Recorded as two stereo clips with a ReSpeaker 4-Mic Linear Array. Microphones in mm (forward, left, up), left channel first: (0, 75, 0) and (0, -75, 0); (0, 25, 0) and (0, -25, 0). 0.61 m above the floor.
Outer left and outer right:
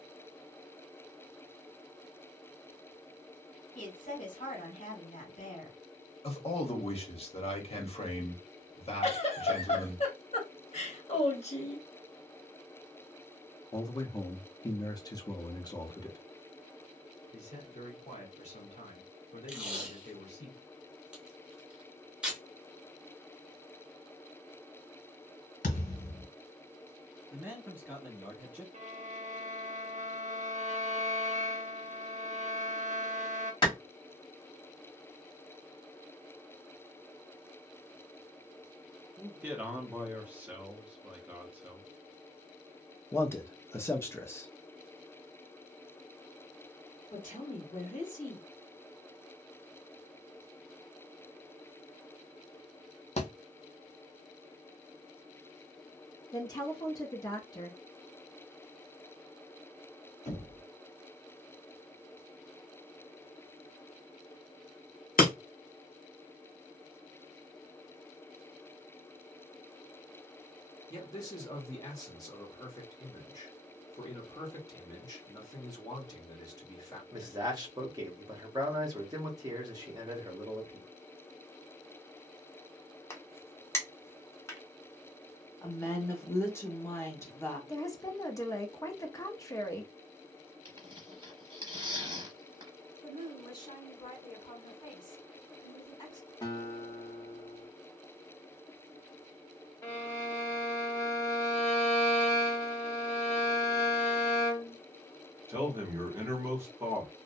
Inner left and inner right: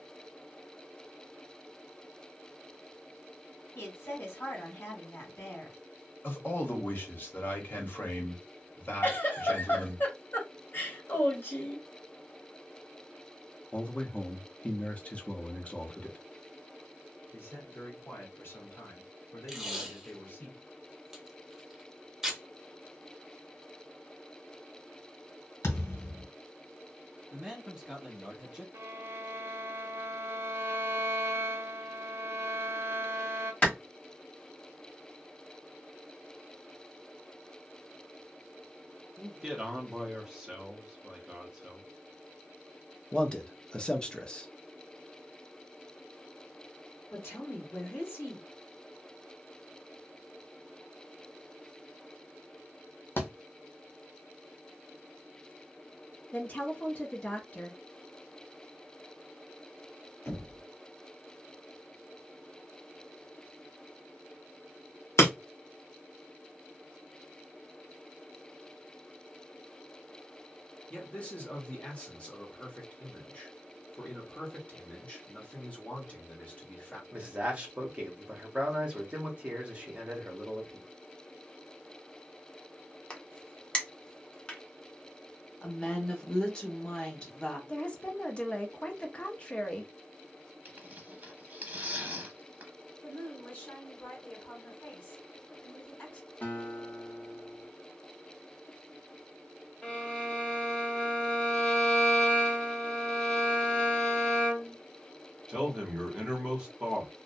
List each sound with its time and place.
3.8 s a woman speaking: 60° left (ahead or behind), 1.8 m
6.2 s a man speaking: 45° left (ahead or behind), 1.0 m
9.0 s a giggle: 45° left (ahead or behind), 1.0 m
13.7 s a man speaking: 25° left (ahead or behind), 0.7 m
17.3 s a man speaking: 50° left (ahead or behind), 1.4 m
19.5 s tape being pulled: 5° right (ahead or behind), 0.8 m
25.6 s a thud: 75° left (ahead or behind), 1.5 m
27.3 s a man speaking: 10° right (ahead or behind), 1.3 m
28.7 s a violin: 55° right (ahead or behind), 0.5 m
33.6 s a clap: 30° left (ahead or behind), 1.1 m
39.2 s a man speaking: 10° right (ahead or behind), 0.7 m
43.1 s a man speaking: 15° left (ahead or behind), 0.5 m
47.1 s a woman speaking: 55° left (ahead or behind), 1.8 m
53.2 s a thud: 50° left (ahead or behind), 0.9 m
56.3 s a woman speaking: 25° left (ahead or behind), 0.6 m
60.2 s knocking: 50° left (ahead or behind), 1.6 m
65.2 s breaking glass: 75° left (ahead or behind), 0.9 m
70.9 s a man speaking: 25° left (ahead or behind), 1.2 m
77.1 s a man speaking: 25° right (ahead or behind), 0.9 m
83.1 s a crack: 20° left (ahead or behind), 0.7 m
85.6 s a woman speaking: 20° left (ahead or behind), 1.1 m
87.7 s a woman speaking: 20° left (ahead or behind), 0.6 m
90.7 s tearing paper: 35° right (ahead or behind), 0.8 m
93.0 s a woman speaking: 30° left (ahead or behind), 1.6 m
96.4 s a guitar: 30° left (ahead or behind), 1.0 m
99.8 s a violin: 20° left (ahead or behind), 0.9 m
105.5 s a man speaking: 20° right (ahead or behind), 1.1 m